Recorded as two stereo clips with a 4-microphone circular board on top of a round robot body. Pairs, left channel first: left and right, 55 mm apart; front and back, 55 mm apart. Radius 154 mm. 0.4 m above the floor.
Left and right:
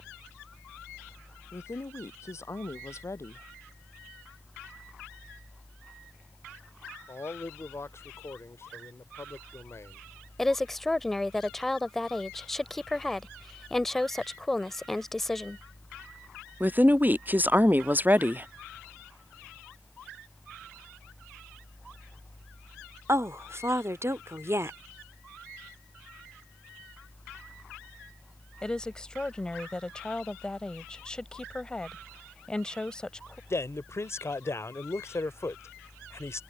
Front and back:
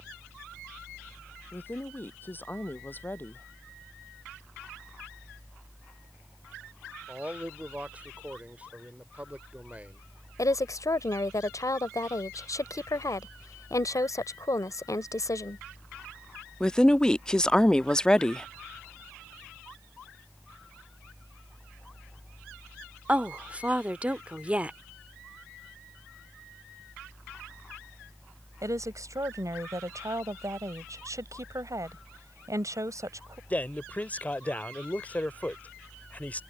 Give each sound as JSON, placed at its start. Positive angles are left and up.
{"t": 1.5, "sound": "a woman speaking", "azimuth_deg": 55}
{"t": 7.1, "sound": "a man speaking", "azimuth_deg": 120}
{"t": 10.4, "sound": "a woman speaking", "azimuth_deg": 5}
{"t": 16.6, "sound": "a woman speaking", "azimuth_deg": -65}
{"t": 23.1, "sound": "a woman speaking", "azimuth_deg": -115}
{"t": 28.6, "sound": "a woman speaking", "azimuth_deg": 165}
{"t": 33.5, "sound": "a man speaking", "azimuth_deg": 60}